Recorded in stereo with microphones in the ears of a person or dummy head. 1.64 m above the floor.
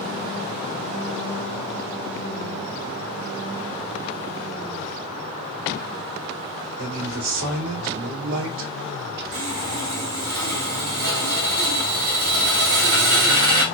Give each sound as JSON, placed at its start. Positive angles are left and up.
{"t": 6.8, "sound": "a man speaking", "side_deg": -65, "distance_m": 1.6}
{"t": 9.3, "sound": "sawing", "side_deg": -55, "distance_m": 1.8}